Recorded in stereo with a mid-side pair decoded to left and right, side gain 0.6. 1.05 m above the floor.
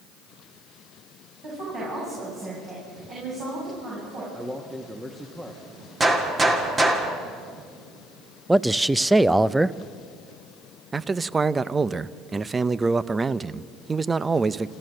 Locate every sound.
1.4 s a woman speaking: 40° right, 8 m
4.3 s a man speaking: 5° right, 1.7 m
6.0 s a gunshot: 25° right, 2.5 m
8.5 s a man speaking: 5° right, 0.5 m
10.9 s a man speaking: 20° right, 0.6 m